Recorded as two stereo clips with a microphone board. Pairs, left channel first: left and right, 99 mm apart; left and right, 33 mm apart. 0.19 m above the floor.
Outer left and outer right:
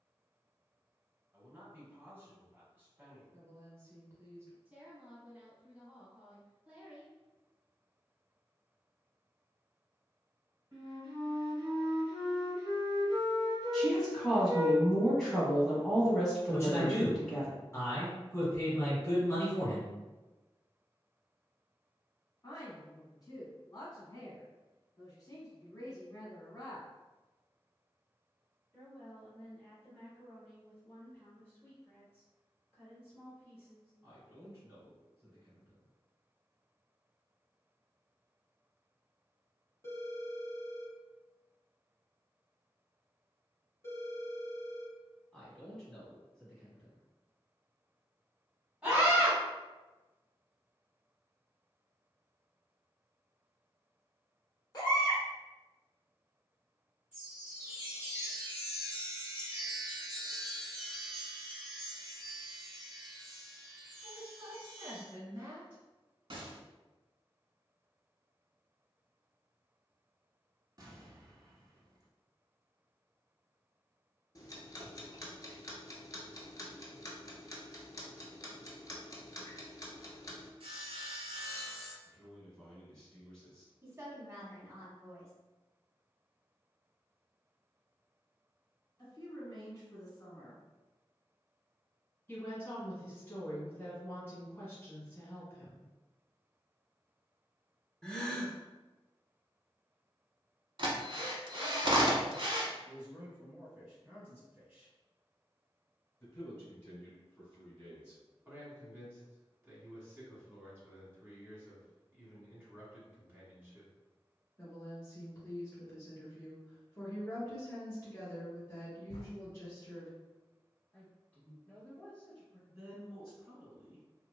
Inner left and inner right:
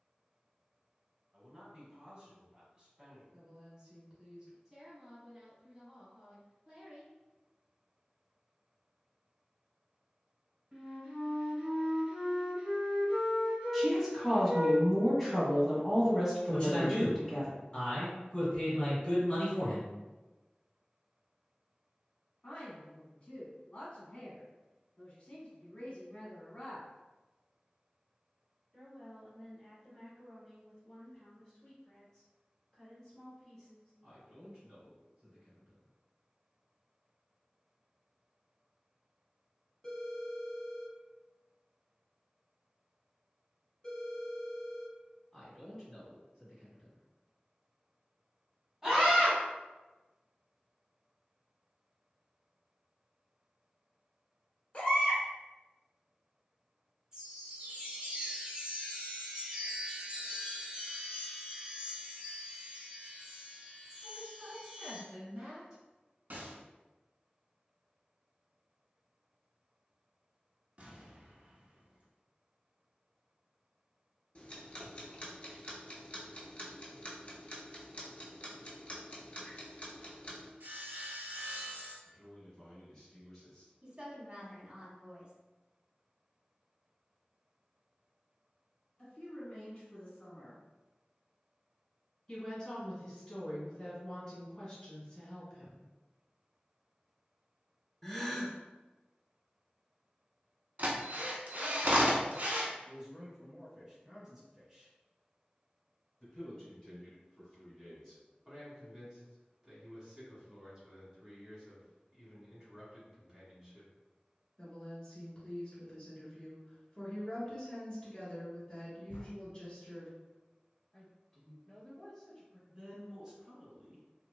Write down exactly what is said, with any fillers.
I will not be positive about the spelling. Double M scene, please. Sarah Maud went out through the hall calling, Larry! She has caused me more trouble than all the rest of the What should I Murders do? put together. I, who have paid my good money for him. Fine young woman, too. Lots of hair. Though she seems to be raising rather a row. Stir well and then add the macaroni with one pound of sweetbreads, cut in small pieces. I don't know, said the caterpillar. I don't know, said the caterpillar. Ah! There's no sense in that. Throwing a vine in his steamer says... He spoke in rather an odd voice. A few remained for the summer. He went on with his story without wanting questions to help him. There's room for more fish, mountains of fish. The pillage continued for three days. But I am convinced that he was sick of Florence within three years of even interrupted companionship. Double M seemed pleased with his interview, for he rubbed his hands together with that usual gesture of, I didn't know there was such a person. Then most probably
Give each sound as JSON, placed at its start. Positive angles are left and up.
{"t": 1.3, "sound": "a man speaking", "side_deg": -25, "distance_m": 1.0}
{"t": 3.3, "sound": "a woman speaking", "side_deg": -25, "distance_m": 1.0}
{"t": 4.7, "sound": "a woman speaking", "side_deg": -15, "distance_m": 1.1}
{"t": 10.7, "sound": "a flute", "side_deg": -35, "distance_m": 1.5}
{"t": 13.7, "sound": "a woman speaking", "side_deg": 0, "distance_m": 1.1}
{"t": 16.5, "sound": "a man speaking", "side_deg": 25, "distance_m": 1.4}
{"t": 22.4, "sound": "a woman speaking", "side_deg": 40, "distance_m": 1.4}
{"t": 28.7, "sound": "a woman speaking", "side_deg": 25, "distance_m": 1.5}
{"t": 34.0, "sound": "a man speaking", "side_deg": -30, "distance_m": 1.8}
{"t": 39.8, "sound": "a phone ringing", "side_deg": 25, "distance_m": 0.6}
{"t": 45.3, "sound": "a man speaking", "side_deg": 5, "distance_m": 1.5}
{"t": 48.8, "sound": "a scream", "side_deg": -15, "distance_m": 1.9}
{"t": 54.7, "sound": "a baby crying", "side_deg": 40, "distance_m": 1.0}
{"t": 57.1, "sound": "a chime", "side_deg": -15, "distance_m": 1.7}
{"t": 64.0, "sound": "a woman speaking", "side_deg": -15, "distance_m": 2.0}
{"t": 66.3, "sound": "a gunshot", "side_deg": -60, "distance_m": 0.6}
{"t": 70.8, "sound": "an explosion", "side_deg": -40, "distance_m": 0.7}
{"t": 74.3, "sound": "ticking", "side_deg": 35, "distance_m": 0.6}
{"t": 80.6, "sound": "sawing", "side_deg": -70, "distance_m": 0.5}
{"t": 82.0, "sound": "a man speaking", "side_deg": 10, "distance_m": 1.1}
{"t": 83.8, "sound": "a woman speaking", "side_deg": -30, "distance_m": 1.1}
{"t": 89.0, "sound": "a woman speaking", "side_deg": 35, "distance_m": 1.6}
{"t": 92.3, "sound": "a woman speaking", "side_deg": 20, "distance_m": 1.3}
{"t": 98.0, "sound": "a gasp", "side_deg": 10, "distance_m": 0.6}
{"t": 100.8, "sound": "a drill", "side_deg": -55, "distance_m": 0.6}
{"t": 102.8, "sound": "a man speaking", "side_deg": -15, "distance_m": 1.6}
{"t": 106.2, "sound": "a man speaking", "side_deg": 20, "distance_m": 1.7}
{"t": 108.5, "sound": "a man speaking", "side_deg": -20, "distance_m": 1.2}
{"t": 114.6, "sound": "a woman speaking", "side_deg": 25, "distance_m": 1.1}
{"t": 119.1, "sound": "writing", "side_deg": -40, "distance_m": 1.2}
{"t": 120.9, "sound": "a woman speaking", "side_deg": 10, "distance_m": 1.1}
{"t": 122.7, "sound": "a woman speaking", "side_deg": -20, "distance_m": 1.7}